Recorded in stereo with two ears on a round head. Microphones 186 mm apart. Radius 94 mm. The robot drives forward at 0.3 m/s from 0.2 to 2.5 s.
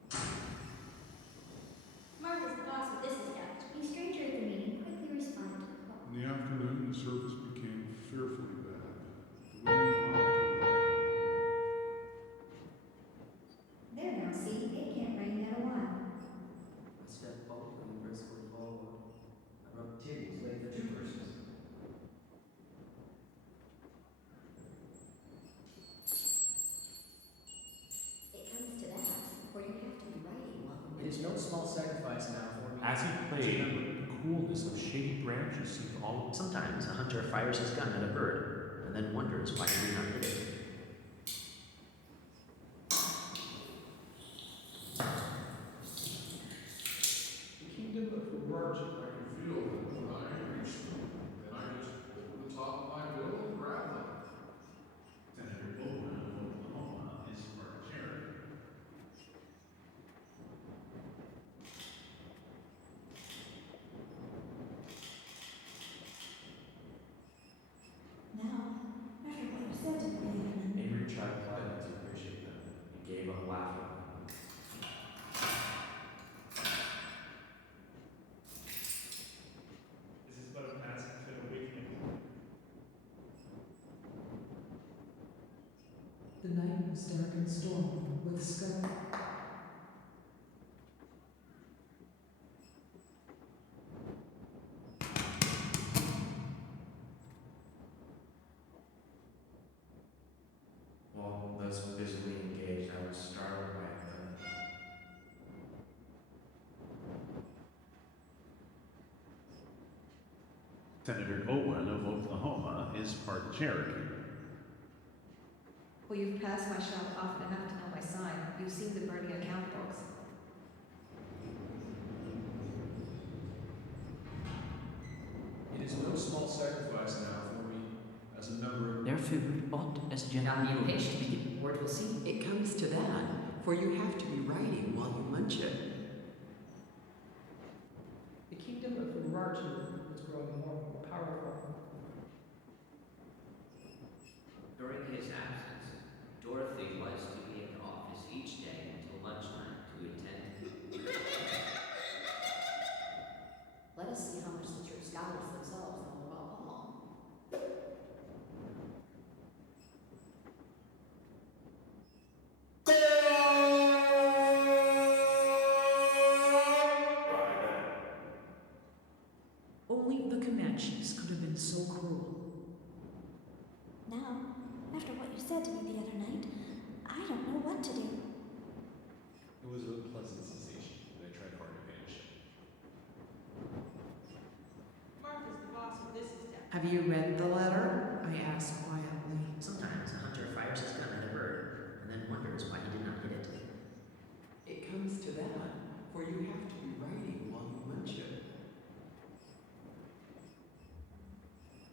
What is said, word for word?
Marcus the boss of this establishment, a stranger at the meeting, quickly responded to the call. In the afternoon, the service became fearfully bad. The wind dropped. There now, see, it can't rain yet a while. I stepped boldly and briskly forward. I rubbed tables laid for two persons. It comes to that, for you have to be writing while the It is no small sacrifice now for me. As he played, the coolness of shady branches seemed all. Sometimes a hunter fires his gun at a bird, and then wonders why he did not hit it. The kingdom of Rourke, I can feel that when I reach them, then I just go to the top of my bill and grab them. Senator Bowman of Oklahoma is for a charity. Now, after what I've said to the man, Avery tried politely to appreciate them and gave a laugh. This is but a passing fit of weakness. The night was dark and stormy, with sky. While thus busily engaged, I was startled by a thud. Senator Owen of Oklahoma is part Cherokee. Well, you've passed my shop often enough to know my sign. You've seen the burning account books. It is no small sacrifice now for me, as a number of... Their food ought as generally... Not be impatient, word will see. It comes to that, for you have to be writing while you munch it. The kingdom of Rourke is growing more and more powerful. During his absence, Dorothy was to be at the office each day until lunchtime to attend. Let us see how much the true scholars themselves know about law. Only the Comanches could have been so cruel. Now, after what you said to me the other night, I don't know what to do. It was a pleasant sensation, but I tried hard to banish it. Marcus, the boss of this establishment. Have you read the letter? I asked quietly. Sometimes a hunter fires his gun at a bird, and then wonders why he did not hit it. It comes to that, for you have to be writing while you munch it.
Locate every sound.
0.1 s a door slam: 65° left (ahead or behind), 1.4 m
2.2 s a woman speaking: 60° left (ahead or behind), 1.9 m; by 3.6 s 55° left (ahead or behind), 1.9 m
3.7 s a woman speaking: 35° right (ahead or behind), 1.1 m
6.0 s a man speaking: 30° left (ahead or behind), 0.7 m
9.7 s a piano: 65° left (ahead or behind), 1.6 m
13.9 s a woman speaking: 30° right (ahead or behind), 1.3 m
17.0 s a man speaking: 70° left (ahead or behind), 1.4 m
20.0 s a man speaking: 50° right (ahead or behind), 1.0 m
24.6 s a chime: 20° left (ahead or behind), 2 m
28.3 s a woman speaking: 20° left (ahead or behind), 1.6 m
31.0 s a man speaking: 15° right (ahead or behind), 1.1 m
32.8 s a man speaking: 20° right (ahead or behind), 0.6 m
36.3 s a man speaking: 5° left (ahead or behind), 0.8 m
39.6 s crushing: 35° right (ahead or behind), 1.7 m
43.4 s crushing: 25° right (ahead or behind), 1.1 m
47.6 s a woman speaking: 30° left (ahead or behind), 1.7 m
49.0 s a man speaking: 15° left (ahead or behind), 2.5 m
55.3 s a man speaking: 45° right (ahead or behind), 1.3 m
61.6 s a camera shutter: 5° right (ahead or behind), 1.2 m
68.3 s a woman speaking: 30° right (ahead or behind), 1.0 m
70.8 s a man speaking: 15° right (ahead or behind), 1.7 m
74.3 s keys jangling: 60° right (ahead or behind), 1.2 m
80.3 s a man speaking: 30° right (ahead or behind), 1.3 m
86.4 s a woman speaking: 70° left (ahead or behind), 1.2 m
88.8 s a crack: 15° right (ahead or behind), 1.4 m
95.0 s a zipper: 50° left (ahead or behind), 0.6 m
101.1 s a man speaking: 70° left (ahead or behind), 1.2 m
104.4 s a violin: 65° right (ahead or behind), 2.0 m
111.0 s a man speaking: 5° right (ahead or behind), 0.5 m
116.1 s a woman speaking: 5° right (ahead or behind), 1.4 m
121.0 s a sliding door: 10° right (ahead or behind), 2.5 m
125.7 s a man speaking: 50° right (ahead or behind), 1.1 m
129.1 s a man speaking: 5° left (ahead or behind), 0.5 m
130.4 s a man speaking: 55° right (ahead or behind), 0.8 m
132.2 s a woman speaking: 80° right, 0.6 m
138.5 s a woman speaking: 45° left (ahead or behind), 0.7 m
144.8 s a man speaking: 75° left (ahead or behind), 1.6 m
150.6 s laughter: 60° left (ahead or behind), 1.0 m
154.0 s a woman speaking: 5° right (ahead or behind), 1.2 m
157.5 s a whoosh: 10° left (ahead or behind), 1.0 m
162.9 s a shout: 70° left (ahead or behind), 1.2 m
167.2 s a man speaking: 50° left (ahead or behind), 1.5 m
169.9 s a woman speaking: 70° right (ahead or behind), 0.6 m
174.1 s a woman speaking: 20° left (ahead or behind), 0.6 m
179.6 s a man speaking: 5° right (ahead or behind), 0.6 m
185.2 s a woman speaking: 50° left (ahead or behind), 1.3 m
186.7 s a woman speaking: 65° right (ahead or behind), 0.7 m
189.6 s a man speaking: 55° right (ahead or behind), 0.8 m
194.7 s a woman speaking: 45° left (ahead or behind), 1.5 m
200.8 s a splash: 30° right (ahead or behind), 1.4 m